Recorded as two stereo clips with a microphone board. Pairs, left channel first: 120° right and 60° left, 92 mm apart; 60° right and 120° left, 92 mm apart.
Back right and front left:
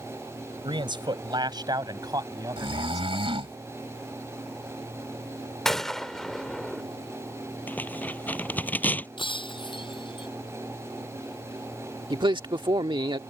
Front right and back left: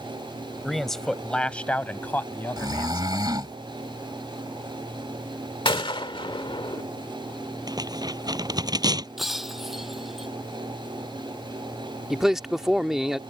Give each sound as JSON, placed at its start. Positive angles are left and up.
{"t": 0.6, "sound": "a man speaking", "azimuth_deg": 30}
{"t": 2.6, "sound": "snoring", "azimuth_deg": 75}
{"t": 5.7, "sound": "a gunshot", "azimuth_deg": -35}
{"t": 7.7, "sound": "tearing paper", "azimuth_deg": 165}
{"t": 9.2, "sound": "breaking glass", "azimuth_deg": -150}
{"t": 12.1, "sound": "a man speaking", "azimuth_deg": 35}